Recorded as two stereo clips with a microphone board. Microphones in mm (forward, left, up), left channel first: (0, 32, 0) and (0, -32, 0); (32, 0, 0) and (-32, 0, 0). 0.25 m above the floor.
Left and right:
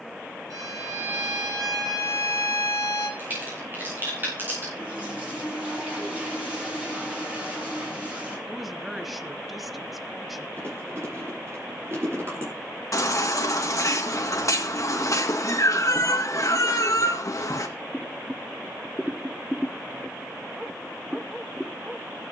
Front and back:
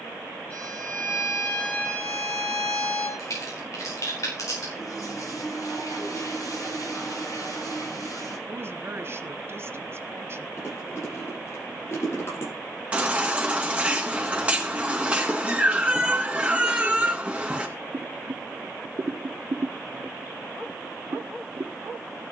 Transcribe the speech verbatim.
It was a very short distance, fortunately.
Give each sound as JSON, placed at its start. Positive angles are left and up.
{"t": 0.5, "sound": "a violin", "azimuth_deg": -65, "distance_m": 5.5}
{"t": 3.2, "sound": "a crack", "azimuth_deg": -30, "distance_m": 4.5}
{"t": 4.8, "sound": "a toilet flushing", "azimuth_deg": -20, "distance_m": 8.5}
{"t": 8.5, "sound": "a woman speaking", "azimuth_deg": 180, "distance_m": 1.3}
{"t": 10.6, "sound": "chewing", "azimuth_deg": -45, "distance_m": 10.0}
{"t": 12.9, "sound": "a baby crying", "azimuth_deg": 110, "distance_m": 2.0}
{"t": 17.9, "sound": "boiling", "azimuth_deg": -175, "distance_m": 1.2}